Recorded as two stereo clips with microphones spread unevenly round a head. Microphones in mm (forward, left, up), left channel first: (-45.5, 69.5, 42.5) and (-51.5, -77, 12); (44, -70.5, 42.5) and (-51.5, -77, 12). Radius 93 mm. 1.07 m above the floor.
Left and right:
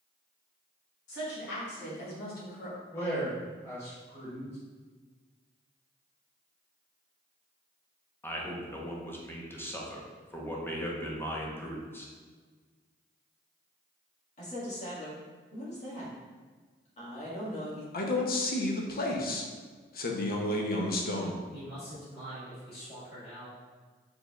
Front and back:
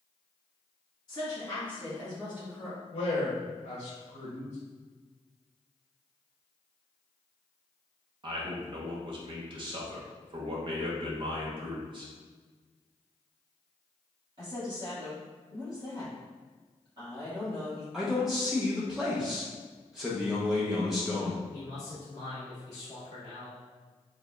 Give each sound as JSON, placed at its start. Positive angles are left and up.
{"t": 1.1, "sound": "a woman speaking", "azimuth_deg": 70, "distance_m": 1.7}
{"t": 2.9, "sound": "a man speaking", "azimuth_deg": 10, "distance_m": 1.3}
{"t": 8.2, "sound": "a man speaking", "azimuth_deg": 170, "distance_m": 0.9}
{"t": 14.4, "sound": "a woman speaking", "azimuth_deg": 130, "distance_m": 1.7}
{"t": 17.9, "sound": "a man speaking", "azimuth_deg": 110, "distance_m": 0.7}
{"t": 21.5, "sound": "a man speaking", "azimuth_deg": 45, "distance_m": 1.7}